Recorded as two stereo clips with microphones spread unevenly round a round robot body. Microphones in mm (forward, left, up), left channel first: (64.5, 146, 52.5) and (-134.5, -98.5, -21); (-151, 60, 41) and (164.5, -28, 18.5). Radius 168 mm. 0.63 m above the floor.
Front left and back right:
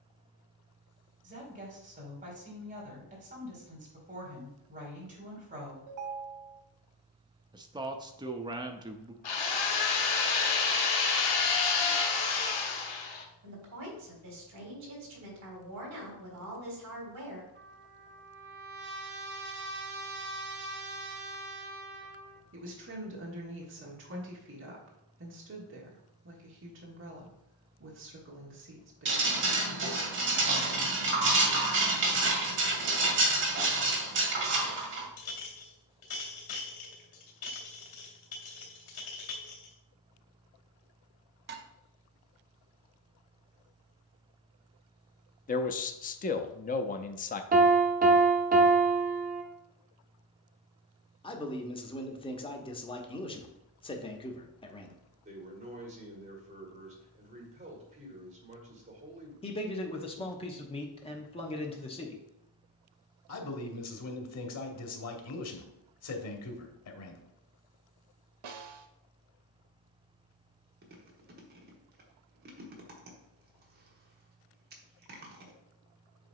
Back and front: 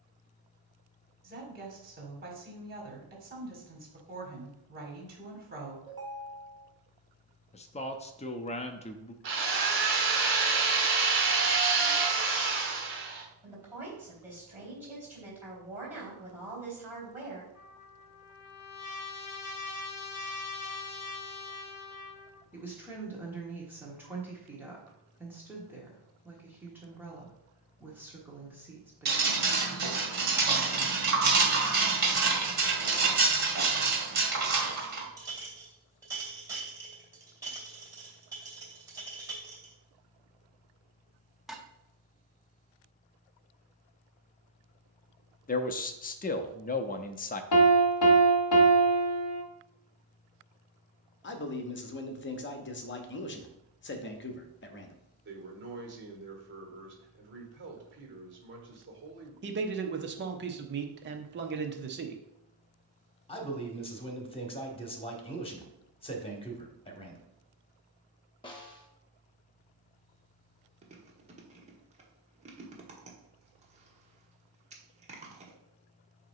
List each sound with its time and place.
1.2 s a woman speaking: 70° right, 2 m
5.9 s a ringtone: 120° right, 1.6 m
7.5 s a man speaking: 145° right, 0.6 m
9.2 s a drill: 30° left, 1.4 m
13.4 s a woman speaking: 100° right, 3.5 m
17.6 s a trumpet: 165° right, 1.4 m
22.5 s a woman speaking: 95° right, 1.3 m
29.1 s dripping: 75° right, 1.7 m
35.2 s a clink: 65° left, 2.5 m
41.5 s dishes clattering: 100° right, 0.6 m
45.5 s a man speaking: 115° left, 0.6 m
47.5 s a piano: 175° right, 0.8 m
51.2 s a man speaking: 130° left, 0.9 m
55.2 s a man speaking: 65° right, 1.7 m
59.4 s a man speaking: 30° right, 0.9 m
63.3 s a man speaking: 90° left, 1.3 m
68.4 s a snare drum: 120° right, 0.8 m
70.8 s chewing: 80° right, 1.1 m